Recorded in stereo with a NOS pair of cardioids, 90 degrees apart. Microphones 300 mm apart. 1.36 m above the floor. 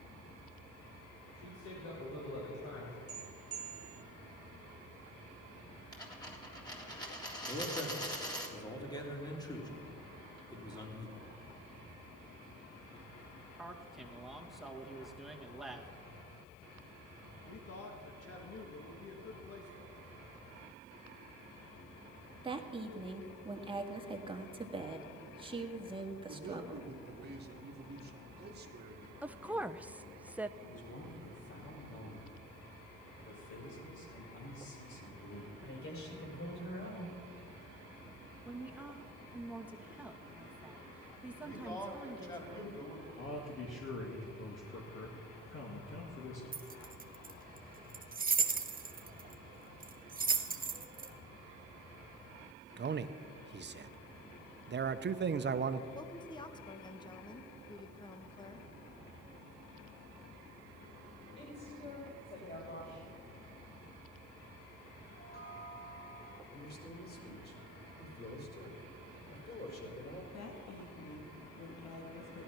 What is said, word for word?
was altogether an intrusion. It was unusual. Parker came along, saw what he was doing, and laughed. We thought that Chattanooga would be a good place for him. That evening, when Agnes had gone to bed, she resumed the struggle. Of course, said I guess she can hold her own. When we often wanted help, I said, we sometimes wanted to. Ah, to be sure, interposed Kirkirk. Come, come for this. Coney, he said, there are two things I wanted. Welcome to the Oxbow, young gentleman, greeted Colonel McClure. It is here, said Gavroche. Understood the speech, and Phil stood, a fellowship. That evening, when Agnes had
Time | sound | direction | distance
1.3 | a man speaking | 60° left | 4.5 m
3.1 | a bell | 50° right | 2 m
5.9 | a dropped coin | 15° left | 3.5 m
7.5 | a man speaking | 15° left | 3 m
13.6 | a man speaking | straight ahead | 2 m
17.5 | a man speaking | 50° left | 1.8 m
22.4 | a woman speaking | 15° right | 1.9 m
26.3 | a man speaking | 35° right | 2.0 m
29.2 | a woman speaking | 5° right | 0.6 m
30.6 | a man speaking | 55° left | 6 m
35.6 | a woman speaking | 45° left | 6.5 m
38.5 | a woman speaking | 5° right | 1.8 m
41.4 | a man speaking | 15° left | 3.5 m
43.2 | a man speaking | 45° left | 2.5 m
46.5 | keys jangling | 30° right | 1.2 m
52.8 | a man speaking | 40° right | 0.8 m
56.0 | a woman speaking | 15° left | 1.3 m
61.4 | a woman speaking | 35° left | 4.5 m
65.1 | a chime | 35° left | 5 m
66.5 | a man speaking | 30° left | 4.5 m
70.3 | a woman speaking | 60° left | 2 m